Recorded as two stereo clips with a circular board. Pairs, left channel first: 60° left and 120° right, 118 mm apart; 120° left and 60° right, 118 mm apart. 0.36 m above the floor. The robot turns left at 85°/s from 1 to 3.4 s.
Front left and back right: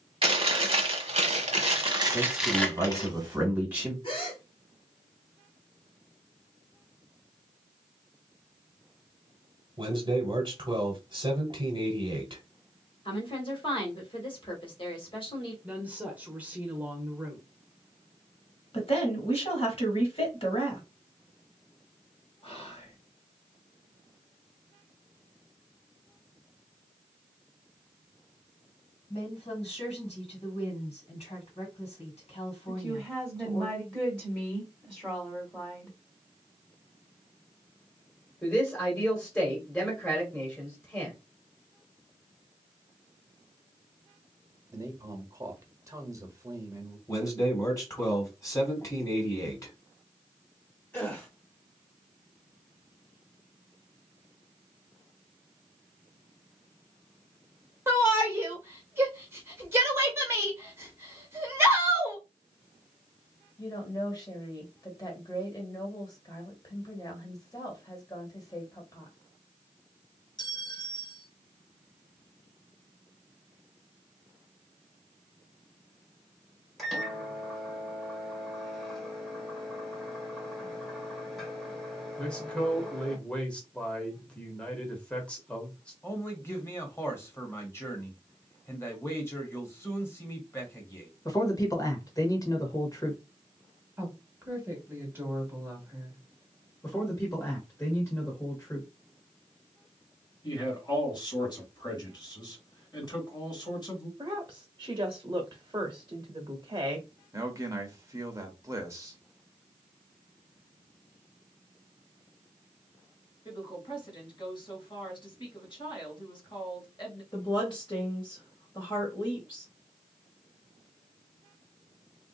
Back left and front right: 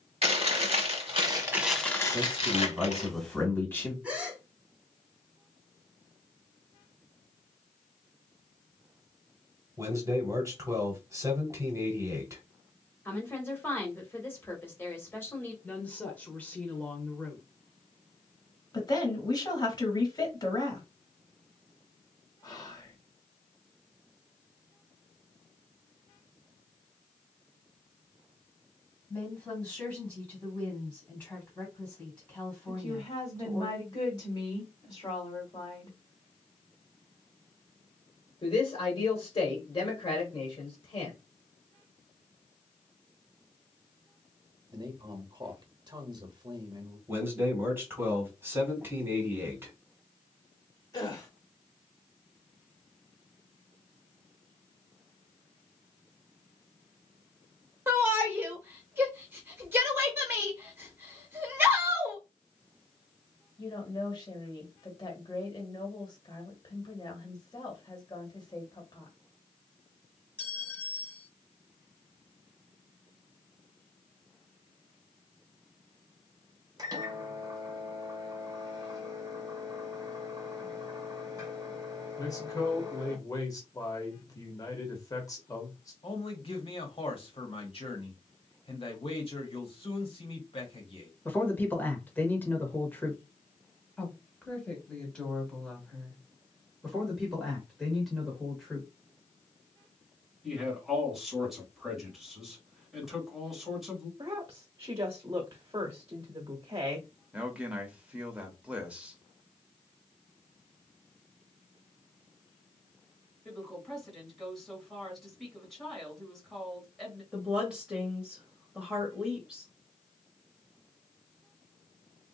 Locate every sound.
0.2 s chewing: 85° right, 1.1 m; by 3.1 s 95° left, 1.1 m
2.1 s a man speaking: 80° right, 1.5 m; by 3.9 s 175° left, 1.5 m
4.0 s a gasp: 20° left, 1.2 m
9.8 s a man speaking: 110° right, 1.5 m
13.1 s a woman speaking: 60° left, 1.8 m
15.6 s a woman speaking: straight behind, 1.0 m
18.7 s a woman speaking: 75° left, 1.7 m
22.4 s whispering: 70° left, 1.5 m
29.1 s a woman speaking: 55° left, 1.9 m
32.7 s a woman speaking: 145° left, 1.5 m
38.4 s a man speaking: 135° left, 1.4 m
44.7 s a man speaking: 75° right, 1.0 m
47.1 s a man speaking: 5° left, 1.7 m
50.9 s a gasp: 120° left, 1.5 m
57.9 s a shout: 95° right, 1.5 m
63.6 s a woman speaking: 95° left, 1.7 m
70.4 s a clink: 55° left, 1.0 m
76.8 s a microwave: 30° right, 1.2 m
82.2 s a man speaking: 130° left, 1.1 m
86.0 s a man speaking: 120° left, 1.5 m
91.2 s a man speaking: 65° left, 1.2 m
94.0 s a woman speaking: 165° right, 1.5 m
96.8 s a man speaking: 35° left, 1.5 m
100.4 s a man speaking: 25° left, 2 m
104.2 s a woman speaking: 90° right, 1.1 m
107.3 s a man speaking: 125° right, 0.8 m
113.5 s a woman speaking: 35° left, 2.0 m
117.3 s a woman speaking: 25° left, 1.2 m